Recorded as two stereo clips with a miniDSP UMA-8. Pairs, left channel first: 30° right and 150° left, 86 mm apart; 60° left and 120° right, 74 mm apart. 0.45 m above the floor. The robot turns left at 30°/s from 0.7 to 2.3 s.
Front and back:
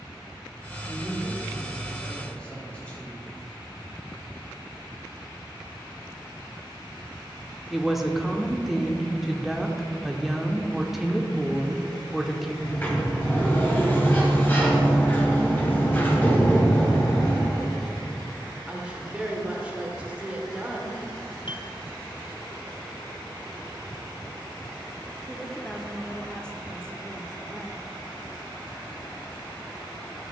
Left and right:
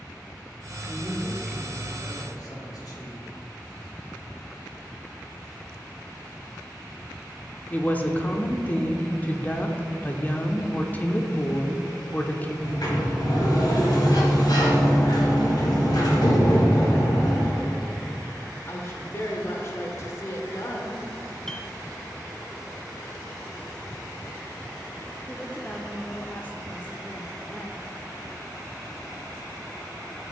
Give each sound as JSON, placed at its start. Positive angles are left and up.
{"t": 0.8, "sound": "a man speaking", "azimuth_deg": 85, "distance_m": 3.0}
{"t": 7.7, "sound": "a woman speaking", "azimuth_deg": 65, "distance_m": 0.7}
{"t": 12.6, "sound": "a sliding door", "azimuth_deg": 35, "distance_m": 2.0}
{"t": 18.7, "sound": "a woman speaking", "azimuth_deg": 80, "distance_m": 1.1}
{"t": 21.5, "sound": "a piano", "azimuth_deg": -20, "distance_m": 0.8}
{"t": 25.3, "sound": "a woman speaking", "azimuth_deg": 30, "distance_m": 0.7}